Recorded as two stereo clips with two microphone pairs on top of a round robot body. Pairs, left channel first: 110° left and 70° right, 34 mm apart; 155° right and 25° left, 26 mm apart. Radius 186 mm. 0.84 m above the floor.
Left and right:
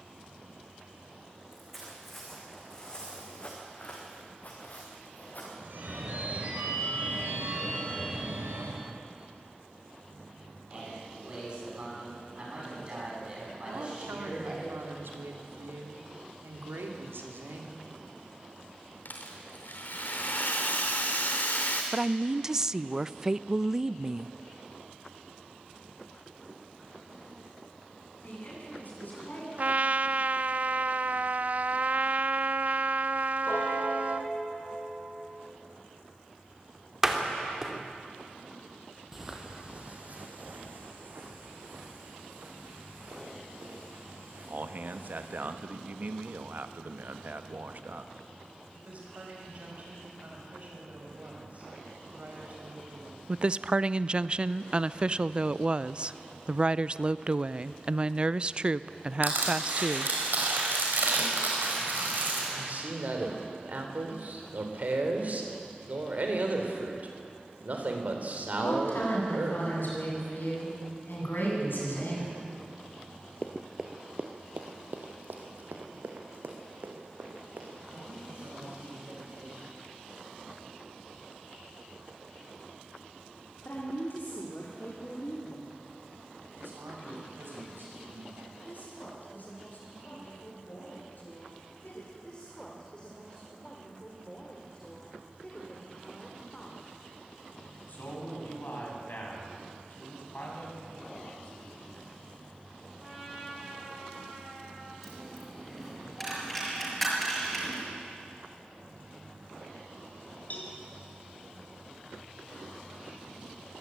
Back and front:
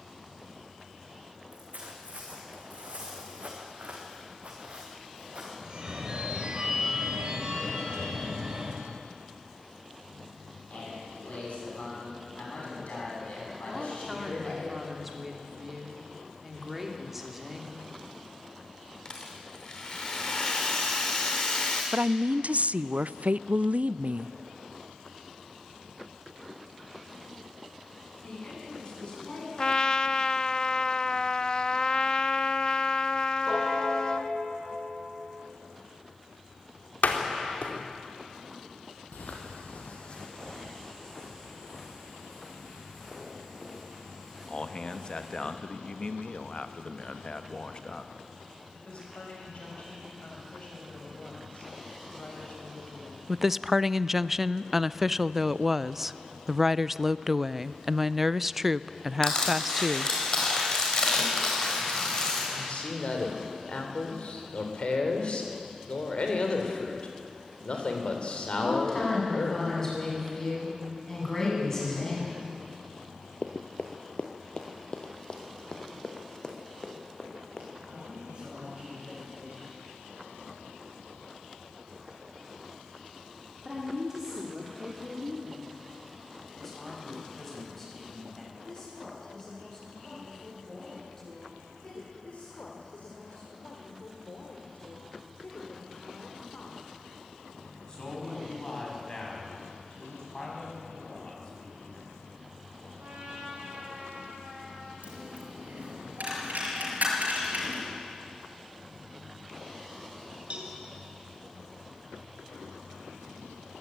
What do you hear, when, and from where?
1.5 s footsteps: 10° left, 3.5 m; by 5.5 s 75° left, 5.5 m
5.6 s a phone ringing: 35° right, 4 m
10.7 s a man speaking: 130° right, 9.5 m
13.7 s a woman speaking: 60° right, 3 m
19.1 s a rattle: 140° left, 0.5 m
21.9 s a woman speaking: 10° left, 0.5 m
28.2 s a woman speaking: 150° left, 9 m
29.6 s a trumpet: 110° right, 0.6 m
33.5 s a piano: 90° left, 6.5 m
37.0 s a door slam: 150° right, 2.5 m
39.1 s footsteps: 150° right, 1.9 m; by 45.5 s 75° right, 9.5 m
44.5 s a man speaking: 105° right, 1.3 m
48.7 s a woman speaking: 115° right, 6.5 m
53.3 s a woman speaking: 40° right, 0.7 m
59.2 s crushing: 95° right, 5.5 m
62.5 s a man speaking: 115° right, 3.5 m
68.6 s a woman speaking: 130° left, 8 m
73.4 s running footsteps: 165° left, 0.8 m; by 77.8 s 95° right, 4 m
77.9 s a man speaking: 25° right, 9.5 m
83.7 s a woman speaking: 100° left, 3.5 m
86.6 s a man speaking: 80° right, 6.5 m
88.5 s a woman speaking: 140° left, 10 m
92.1 s a woman speaking: 175° left, 3 m
97.9 s a man speaking: 145° left, 7 m
103.0 s a trumpet: 20° left, 6.5 m
105.0 s a dropped coin: 25° left, 6.5 m
110.5 s a cowbell: 65° left, 2.0 m